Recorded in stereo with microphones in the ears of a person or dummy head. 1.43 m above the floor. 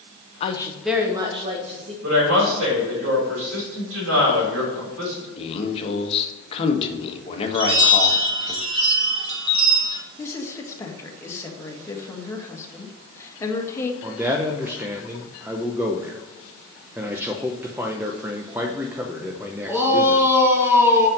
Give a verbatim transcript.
I should very much like to see. But I must say that your persistent denial of your complicity. The angels come to me whenever I call. Missus Fitzpatrick is separated from her husband and retained. On that understanding, I will go there, and I shall hope to find our friend quite recovered at my next oh! visit.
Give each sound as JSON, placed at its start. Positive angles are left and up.
{"t": 0.4, "sound": "a woman speaking", "side_deg": 25, "distance_m": 0.8}
{"t": 2.0, "sound": "a woman speaking", "side_deg": -70, "distance_m": 3.5}
{"t": 5.4, "sound": "a man speaking", "side_deg": 45, "distance_m": 1.2}
{"t": 7.5, "sound": "a chime", "side_deg": -30, "distance_m": 1.9}
{"t": 10.2, "sound": "a woman speaking", "side_deg": 25, "distance_m": 1.4}
{"t": 14.0, "sound": "a man speaking", "side_deg": 0, "distance_m": 0.7}
{"t": 19.7, "sound": "a shout", "side_deg": 0, "distance_m": 2.0}